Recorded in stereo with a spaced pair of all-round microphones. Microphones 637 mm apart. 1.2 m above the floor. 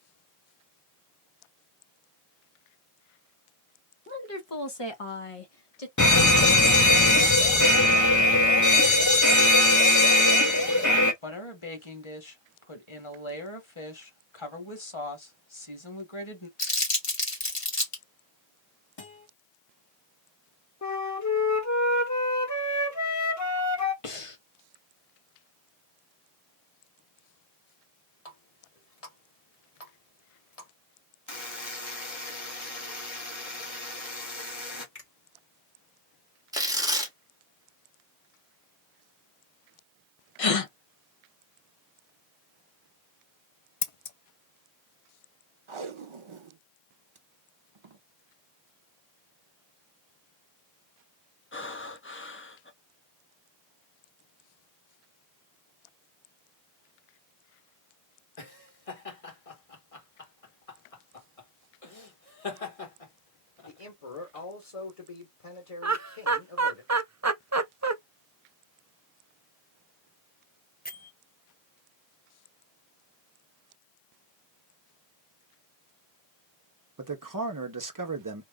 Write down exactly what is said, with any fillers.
Wonderful, say I. Butter a baking dish, put in a layer of fish, cover with sauce, season with grated... The emperor also to be planetary king of Oedipus. But the coroner discovered them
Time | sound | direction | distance
4.1 | a woman speaking | 15° left (ahead or behind) | 0.9 m
6.0 | a fire alarm | 30° left (ahead or behind) | 1.2 m
11.2 | a woman speaking | 50° left (ahead or behind) | 1.4 m
16.6 | crumpling | 55° left (ahead or behind) | 1.4 m
19.0 | a guitar | 65° left (ahead or behind) | 2 m
20.8 | a flute | 30° left (ahead or behind) | 0.9 m
24.0 | breathing | 55° left (ahead or behind) | 1.0 m
28.2 | a running tap | 70° left (ahead or behind) | 1.4 m
31.3 | a buzzer | 45° left (ahead or behind) | 1.6 m
35.0 | a finger snap | 65° left (ahead or behind) | 1.8 m
36.5 | tearing paper | 5° right (ahead or behind) | 1.1 m
40.4 | a gasp | 65° left (ahead or behind) | 0.8 m
43.8 | scissors | 60° left (ahead or behind) | 0.6 m
45.7 | tape being pulled | 55° right (ahead or behind) | 0.7 m
51.5 | breathing | 20° left (ahead or behind) | 0.6 m
58.4 | laughter | 65° left (ahead or behind) | 1.7 m
63.7 | a man speaking | 65° left (ahead or behind) | 1.4 m
65.8 | laughter | 30° right (ahead or behind) | 0.6 m
70.8 | a bell | 15° left (ahead or behind) | 0.7 m
77.0 | a man speaking | 35° right (ahead or behind) | 0.8 m